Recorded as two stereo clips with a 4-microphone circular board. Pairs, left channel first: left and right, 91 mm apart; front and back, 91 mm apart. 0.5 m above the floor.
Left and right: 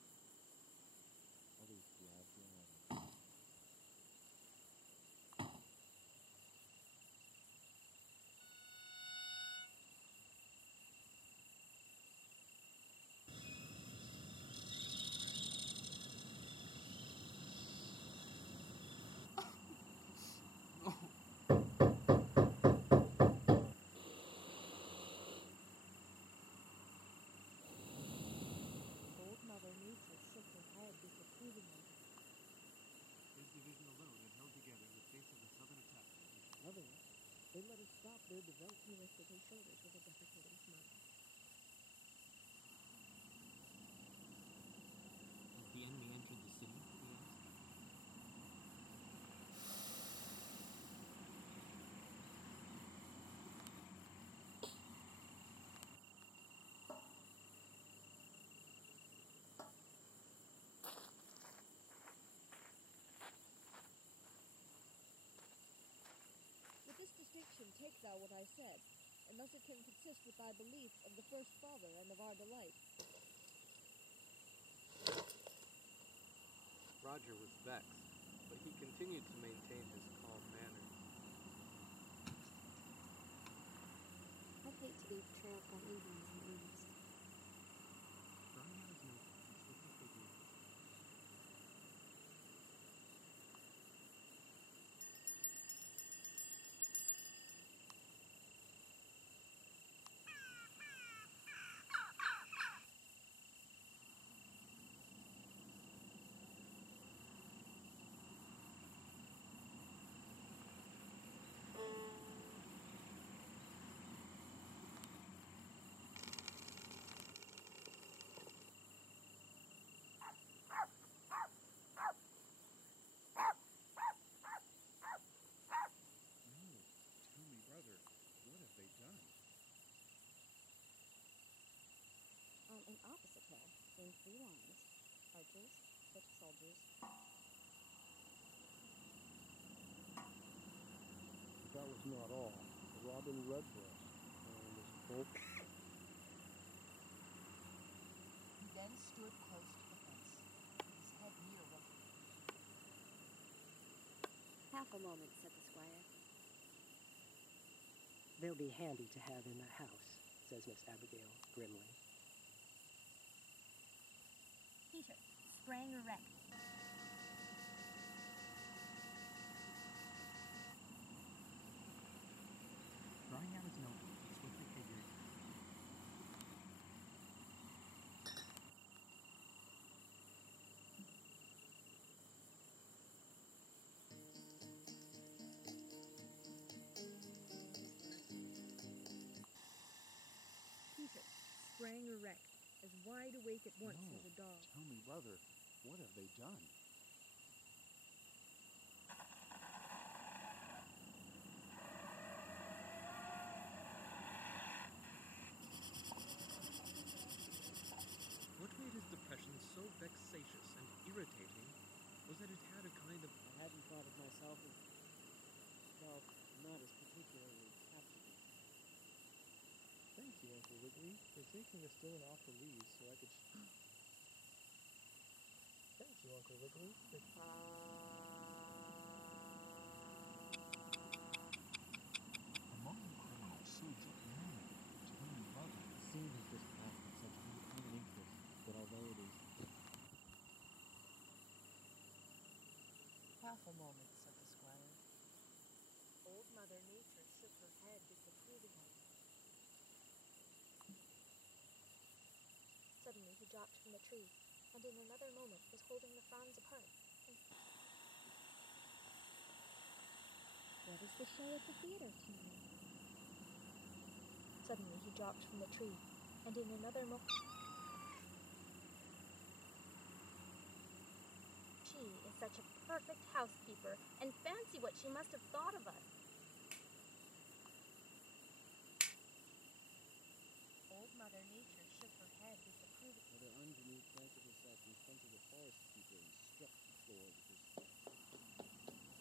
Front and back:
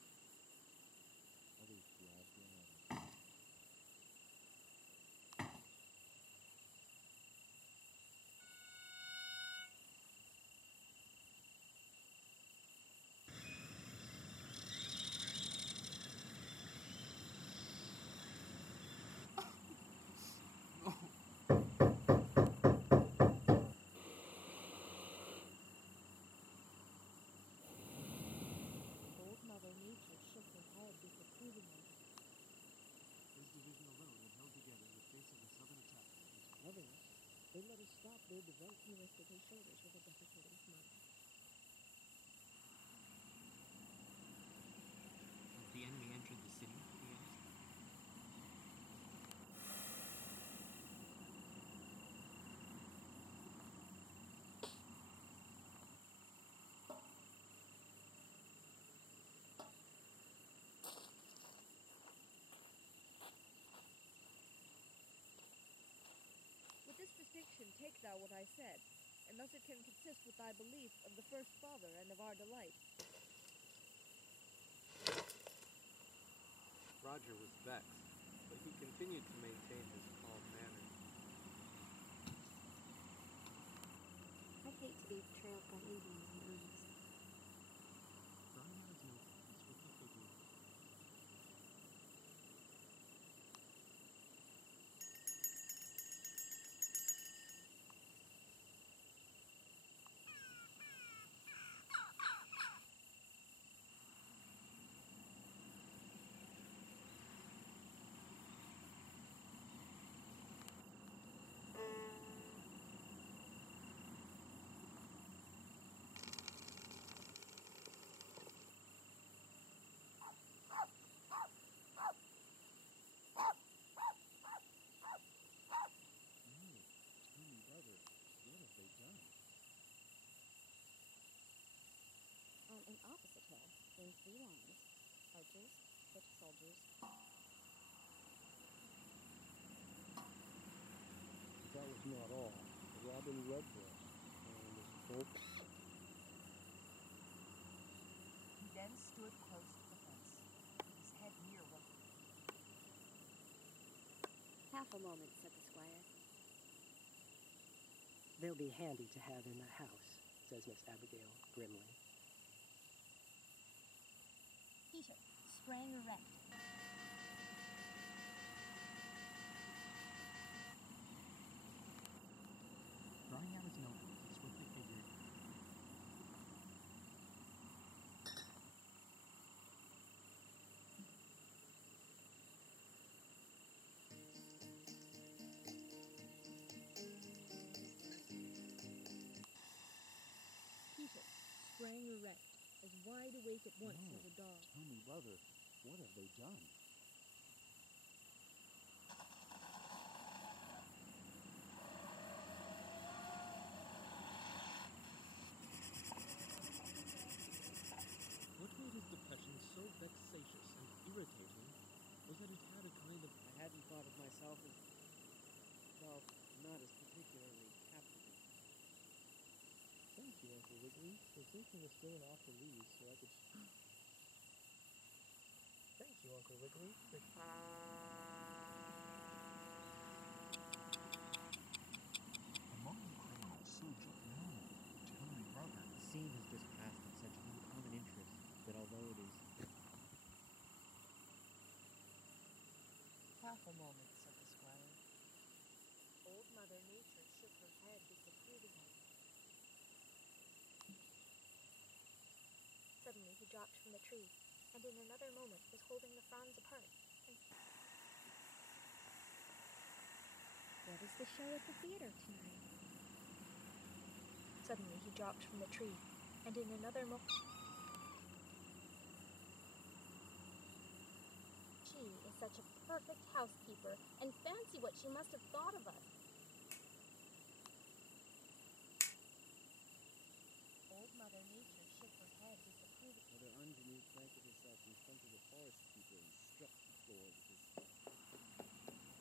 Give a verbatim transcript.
Hadi ihtiyar yani. Mother Nature shook her head disapprovingly. His division alone had held together in the face of the southern attack. Others, they let us stop their development. He lifted his shoulders with a deprecating smile. Has the enemy entered the city? With this distinction take thou what I said, and thus it can consist with thy belief of the first Father and of our delight. Roger was vexed, but he continued to maintain his calm manner. I'd hate to be trailed by Indians in earnest. Brian has no peace with what they do. On an opposite hill, in three lines, archers, foot soldiers. That was not all. Robin Redbreast and his folk. He then stood close to the fence, his head near Ruffin. Half a moment, said the squire. They'll be handy to have in the house, says Miss Abigail grimly. Peter sprang erect. Drawing out his notebook, he swiftly figured. Peter sprang erect, as wide awake at once no. as a dog. Tell me, brother, what have they done? What made his depression so vexatious and irritating was that it had a kind of... I hadn't thought of myself as... well, not as particularly captivating. Thank you, Uncle Wiggily, for taking the stone off the leaves so I could... Thank you, Uncle Wiggily, for... Among the criminals surgeon knew only brother. Seeing his this past in such uncommon interest that although it is... Half a moment, said the squire. Old Mother Nature shook her head disapprovingly. Suddenly he dropped from the tree, and in another moment was holding the fronds apart. And... What is the show at the theater tonight? Suddenly he dropped from the tree, and in another moment... She is such a perfect housekeeper, and fancy what she must have thought of us. Old Mother Nature shook her head disapprovingly. Mother Ingenue planted herself in front of the forest keeper and struck the floor with his foot.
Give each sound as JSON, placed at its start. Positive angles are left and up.
{"t": 1.6, "sound": "a man speaking", "azimuth_deg": 155}
{"t": 2.9, "sound": "a door slam", "azimuth_deg": -95}
{"t": 8.4, "sound": "a violin", "azimuth_deg": 105}
{"t": 13.3, "sound": "a bird", "azimuth_deg": -95}
{"t": 19.4, "sound": "crying", "azimuth_deg": 130}
{"t": 21.5, "sound": "hammering", "azimuth_deg": -125}
{"t": 23.9, "sound": "breathing", "azimuth_deg": -105}
{"t": 29.2, "sound": "a woman speaking", "azimuth_deg": -35}
{"t": 33.4, "sound": "a man speaking", "azimuth_deg": -25}
{"t": 36.6, "sound": "a man speaking", "azimuth_deg": 160}
{"t": 38.9, "sound": "a woman speaking", "azimuth_deg": -40}
{"t": 45.6, "sound": "a man speaking", "azimuth_deg": 85}
{"t": 49.5, "sound": "frying", "azimuth_deg": -115}
{"t": 54.6, "sound": "a snare drum", "azimuth_deg": -85}
{"t": 56.9, "sound": "a cupboard door", "azimuth_deg": 145}
{"t": 60.8, "sound": "footsteps", "azimuth_deg": 15}
{"t": 66.9, "sound": "a woman speaking", "azimuth_deg": -105}
{"t": 73.0, "sound": "a whoosh", "azimuth_deg": -90}
{"t": 77.0, "sound": "a man speaking", "azimuth_deg": -50}
{"t": 82.2, "sound": "a thud", "azimuth_deg": 0}
{"t": 84.6, "sound": "a woman speaking", "azimuth_deg": -55}
{"t": 88.5, "sound": "a man speaking", "azimuth_deg": 35}
{"t": 95.0, "sound": "a bell", "azimuth_deg": 90}
{"t": 100.3, "sound": "a bird", "azimuth_deg": -10}
{"t": 111.7, "sound": "a violin", "azimuth_deg": -60}
{"t": 116.2, "sound": "frying", "azimuth_deg": -140}
{"t": 120.2, "sound": "a dog barking", "azimuth_deg": -165}
{"t": 126.4, "sound": "a man speaking", "azimuth_deg": 5}
{"t": 132.7, "sound": "a woman speaking", "azimuth_deg": -140}
{"t": 137.0, "sound": "a cupboard door", "azimuth_deg": 150}
{"t": 141.6, "sound": "a man speaking", "azimuth_deg": 10}
{"t": 145.3, "sound": "a drill", "azimuth_deg": 150}
{"t": 148.6, "sound": "a woman speaking", "azimuth_deg": -60}
{"t": 150.8, "sound": "chopping", "azimuth_deg": 155}
{"t": 154.7, "sound": "a woman speaking", "azimuth_deg": -135}
{"t": 158.4, "sound": "a man speaking", "azimuth_deg": 135}
{"t": 164.9, "sound": "a woman speaking", "azimuth_deg": -20}
{"t": 166.5, "sound": "an alarm", "azimuth_deg": 105}
{"t": 173.3, "sound": "a man speaking", "azimuth_deg": 35}
{"t": 178.2, "sound": "a clink", "azimuth_deg": -135}
{"t": 181.0, "sound": "a snare drum", "azimuth_deg": 105}
{"t": 184.1, "sound": "a guitar", "azimuth_deg": 130}
{"t": 189.6, "sound": "sawing", "azimuth_deg": -45}
{"t": 190.9, "sound": "a woman speaking", "azimuth_deg": -155}
{"t": 193.8, "sound": "a man speaking", "azimuth_deg": 180}
{"t": 199.1, "sound": "sawing", "azimuth_deg": 20}
{"t": 205.6, "sound": "cutlery clinking", "azimuth_deg": -60}
{"t": 208.6, "sound": "a man speaking", "azimuth_deg": -5}
{"t": 213.4, "sound": "a woman speaking", "azimuth_deg": 55}
{"t": 220.2, "sound": "a man speaking", "azimuth_deg": 180}
{"t": 223.5, "sound": "a gasp", "azimuth_deg": -135}
{"t": 226.0, "sound": "a man speaking", "azimuth_deg": 105}
{"t": 227.4, "sound": "a trumpet", "azimuth_deg": 95}
{"t": 230.5, "sound": "ticking", "azimuth_deg": 10}
{"t": 232.7, "sound": "a man speaking", "azimuth_deg": 50}
{"t": 234.2, "sound": "a man speaking", "azimuth_deg": 90}
{"t": 235.9, "sound": "a man speaking", "azimuth_deg": 95}
{"t": 239.6, "sound": "a bird", "azimuth_deg": 90}
{"t": 243.4, "sound": "a woman speaking", "azimuth_deg": 45}
{"t": 246.2, "sound": "a woman speaking", "azimuth_deg": -40}
{"t": 250.9, "sound": "a snare drum", "azimuth_deg": 155}
{"t": 253.0, "sound": "a woman speaking", "azimuth_deg": -70}
{"t": 257.5, "sound": "sawing", "azimuth_deg": 55}
{"t": 260.9, "sound": "a woman speaking", "azimuth_deg": -85}
{"t": 264.6, "sound": "a woman speaking", "azimuth_deg": 90}
{"t": 267.3, "sound": "a cat meowing", "azimuth_deg": 10}
{"t": 271.9, "sound": "a woman speaking", "azimuth_deg": -10}
{"t": 276.7, "sound": "a clap", "azimuth_deg": -20}
{"t": 280.9, "sound": "a woman speaking", "azimuth_deg": -170}
{"t": 283.3, "sound": "a woman speaking", "azimuth_deg": -55}
{"t": 287.8, "sound": "running footsteps", "azimuth_deg": -60}